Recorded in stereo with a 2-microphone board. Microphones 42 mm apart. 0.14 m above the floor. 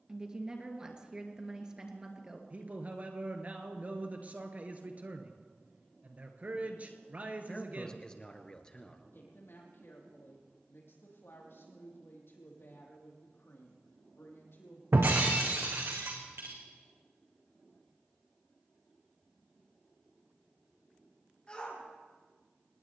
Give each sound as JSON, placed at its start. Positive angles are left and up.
{"t": 0.1, "sound": "a woman speaking", "side_deg": -20, "distance_m": 2.5}
{"t": 2.5, "sound": "a man speaking", "side_deg": -40, "distance_m": 1.9}
{"t": 7.5, "sound": "a man speaking", "side_deg": 20, "distance_m": 1.9}
{"t": 9.1, "sound": "a woman speaking", "side_deg": 75, "distance_m": 4.5}
{"t": 14.9, "sound": "breaking glass", "side_deg": -80, "distance_m": 3.0}
{"t": 21.5, "sound": "a shout", "side_deg": 20, "distance_m": 6.0}